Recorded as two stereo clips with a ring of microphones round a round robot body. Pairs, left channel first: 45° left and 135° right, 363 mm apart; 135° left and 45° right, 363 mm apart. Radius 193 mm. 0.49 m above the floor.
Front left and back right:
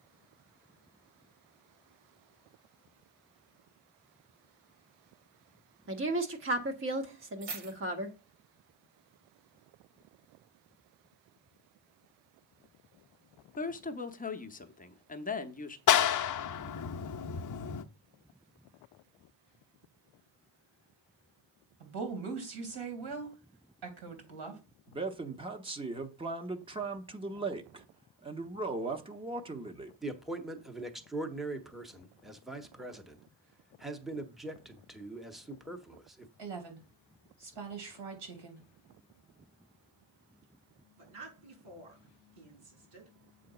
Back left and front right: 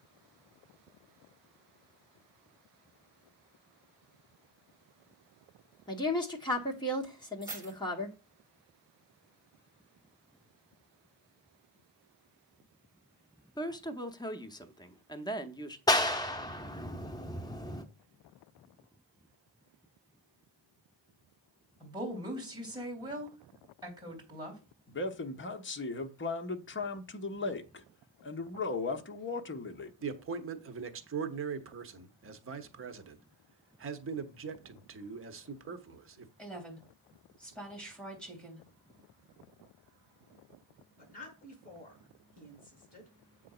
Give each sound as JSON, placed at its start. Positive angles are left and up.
{"t": 5.9, "sound": "a woman speaking", "azimuth_deg": -155, "distance_m": 1.4}
{"t": 7.4, "sound": "keys jangling", "azimuth_deg": -125, "distance_m": 1.8}
{"t": 13.6, "sound": "a woman speaking", "azimuth_deg": 75, "distance_m": 0.8}
{"t": 15.9, "sound": "a clap", "azimuth_deg": 60, "distance_m": 0.6}
{"t": 21.8, "sound": "a woman speaking", "azimuth_deg": -125, "distance_m": 3.5}
{"t": 24.9, "sound": "a man speaking", "azimuth_deg": 160, "distance_m": 0.8}
{"t": 30.0, "sound": "a man speaking", "azimuth_deg": -45, "distance_m": 0.9}
{"t": 36.4, "sound": "a woman speaking", "azimuth_deg": -140, "distance_m": 3.0}
{"t": 41.0, "sound": "a woman speaking", "azimuth_deg": -155, "distance_m": 5.0}